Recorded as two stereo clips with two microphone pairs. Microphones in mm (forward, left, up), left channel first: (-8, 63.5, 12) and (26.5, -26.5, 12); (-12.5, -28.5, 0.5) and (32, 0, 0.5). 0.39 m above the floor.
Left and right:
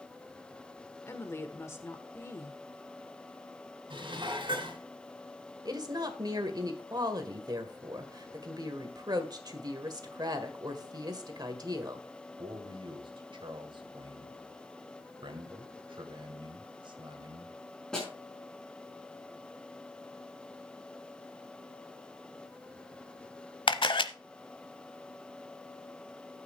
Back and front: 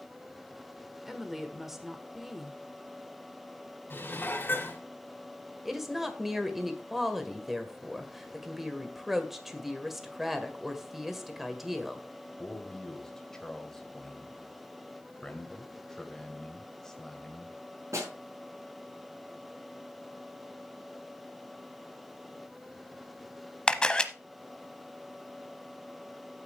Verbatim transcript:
Emily, it must not be. It is not mere inequality, therefore, that can be a reproach to the aristocratic or theistic ideal. Four wheels to Charles Wayne, Brenda, Trevani, Slaney.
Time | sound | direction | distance
1.1 | a woman speaking | 110° left | 1.4 m
3.9 | dishes clattering | 100° right | 2.5 m
5.7 | a woman speaking | 50° right | 1.6 m
12.4 | a man speaking | 70° right | 1.9 m
17.9 | a snare drum | 30° left | 5.5 m
23.7 | a camera shutter | 140° left | 0.8 m